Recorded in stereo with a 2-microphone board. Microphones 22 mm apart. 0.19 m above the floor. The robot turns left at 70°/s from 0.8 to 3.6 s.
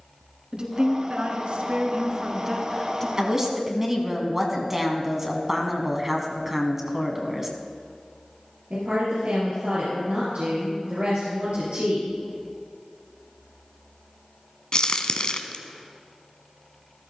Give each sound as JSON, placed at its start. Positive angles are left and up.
{"t": 0.5, "sound": "a woman speaking", "azimuth_deg": -50, "distance_m": 2.0}
{"t": 3.2, "sound": "a woman speaking", "azimuth_deg": -120, "distance_m": 1.6}
{"t": 8.7, "sound": "a woman speaking", "side_deg": -70, "distance_m": 3.5}
{"t": 14.7, "sound": "a crack", "side_deg": 40, "distance_m": 0.8}